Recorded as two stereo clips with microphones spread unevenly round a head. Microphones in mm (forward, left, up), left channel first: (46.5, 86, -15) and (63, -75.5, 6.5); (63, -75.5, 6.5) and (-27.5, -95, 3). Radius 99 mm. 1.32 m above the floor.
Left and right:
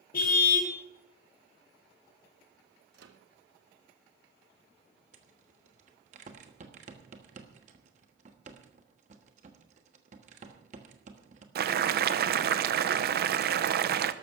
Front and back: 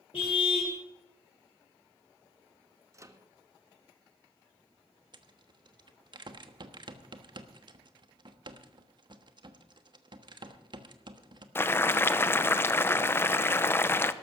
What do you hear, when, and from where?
0.1 s a car horn: 65° left, 2.5 m
2.9 s a microwave: 110° right, 1.4 m
5.1 s a rattle: 135° right, 1.3 m
11.6 s boiling: 55° right, 0.9 m